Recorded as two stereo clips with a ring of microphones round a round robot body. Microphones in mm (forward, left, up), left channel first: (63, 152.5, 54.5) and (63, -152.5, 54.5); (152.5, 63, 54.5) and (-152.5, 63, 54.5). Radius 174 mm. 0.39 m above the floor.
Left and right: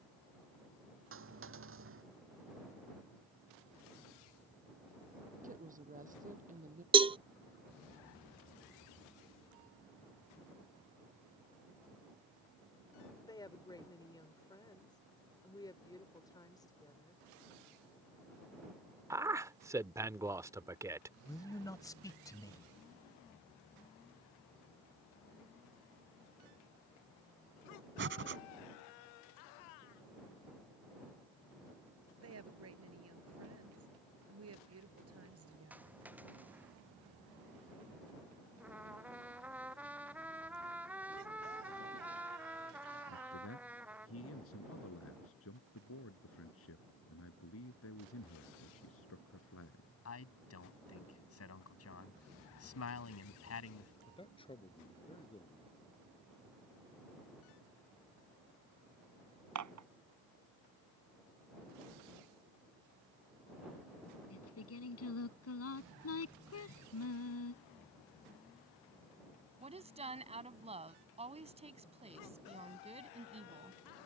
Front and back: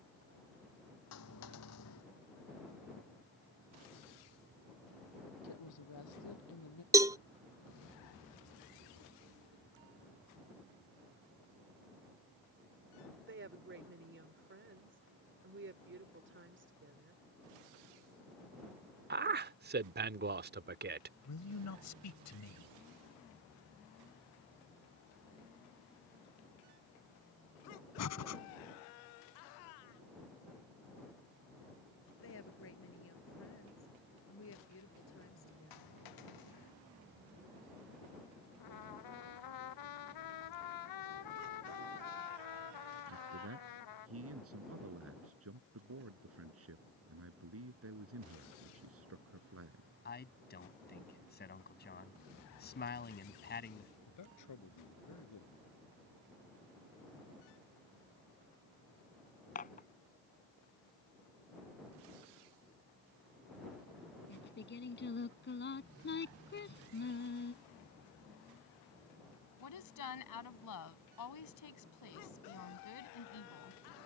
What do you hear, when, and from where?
1.1 s a dropped coin: 45° right
5.4 s a woman speaking: 25° right
6.9 s a cowbell: 125° right
13.2 s a woman speaking: 160° left
19.1 s a man speaking: 165° right
21.3 s a man speaking: 15° left
28.0 s breathing: 40° right
32.2 s a woman speaking: 50° right
35.7 s a dropped coin: 5° right
38.6 s a trumpet: 5° right
43.1 s a man speaking: 140° left
50.0 s a man speaking: 55° left
54.1 s a man speaking: 20° left
59.5 s dishes clattering: 65° right
64.3 s singing: 50° left
69.6 s a woman speaking: 20° right